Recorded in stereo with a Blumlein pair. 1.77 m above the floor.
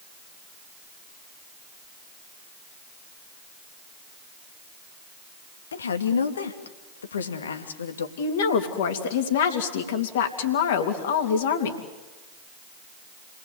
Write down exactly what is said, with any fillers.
And how do you know that? The prisoner asked with a dull... You know, of course, that His Majesty comes back tomorrow with all his army.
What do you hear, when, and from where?
5.7 s a woman speaking: 70° left, 2.5 m
8.2 s a woman speaking: 55° left, 3 m